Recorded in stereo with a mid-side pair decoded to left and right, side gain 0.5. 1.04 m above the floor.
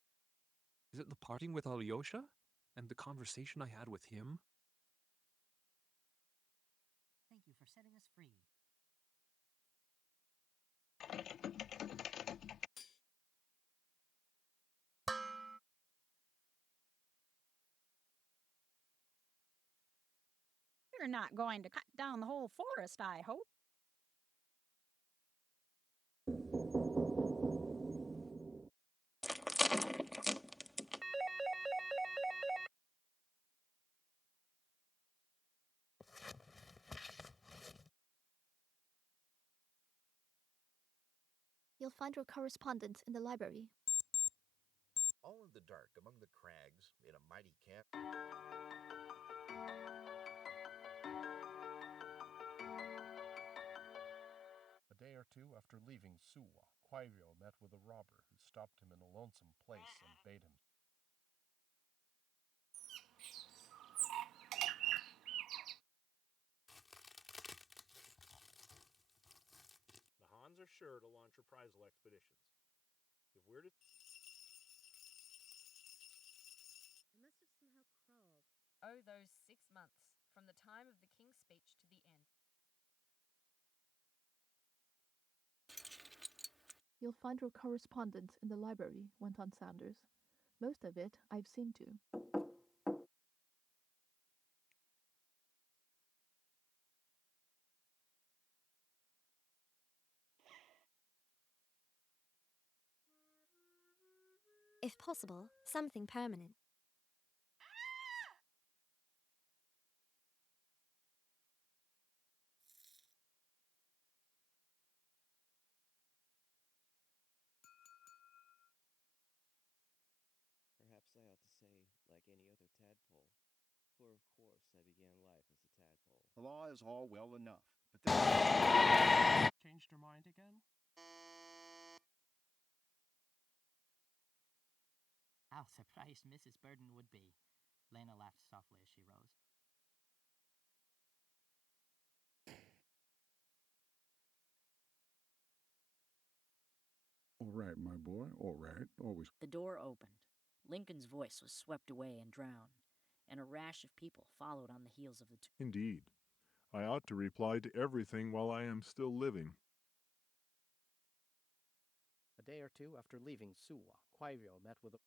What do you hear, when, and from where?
0.9 s a man speaking: 20° right
7.3 s a man speaking: 65° right
11.0 s typing on a keyboard: 60° left
12.8 s cutlery clinking: 50° left
15.1 s dishes clattering: 20° right
20.9 s a woman speaking: 45° right
26.3 s knocking: 20° right
29.2 s a rattle: 10° left
31.0 s a phone ringing: 10° right
36.0 s scissors: 25° left
41.8 s a woman speaking: 45° right
43.9 s an alarm clock: 60° left
45.2 s a man speaking: 65° right
47.9 s a piano: 50° left
54.9 s a man speaking: 50° right
59.7 s a cat meowing: 45° left
62.7 s a bird: 65° right
66.7 s a crack: 25° left
70.2 s a man speaking: 35° left
73.8 s a bell: 60° left
77.1 s a woman speaking: 15° right
78.8 s a woman speaking: 55° left
85.7 s keys jangling: 5° right
87.0 s a woman speaking: 35° right
92.1 s knocking: 10° left
94.7 s a finger snap: 30° left
100.4 s a zipper: 60° right
103.1 s a flute: 20° left
104.8 s a woman speaking: 30° left
107.6 s a scream: 40° right
112.6 s a dropped coin: 20° right
117.6 s a clink: 55° left
120.8 s a man speaking: 45° left
126.4 s a man speaking: 20° right
128.1 s a shout: 25° left
129.6 s a woman speaking: 5° left
131.0 s a buzzer: 15° right
135.5 s a man speaking: 45° right
142.5 s a gunshot: 65° right
147.4 s a man speaking: 45° right
149.4 s a man speaking: 5° right
155.6 s a man speaking: 35° left
162.4 s a man speaking: 10° left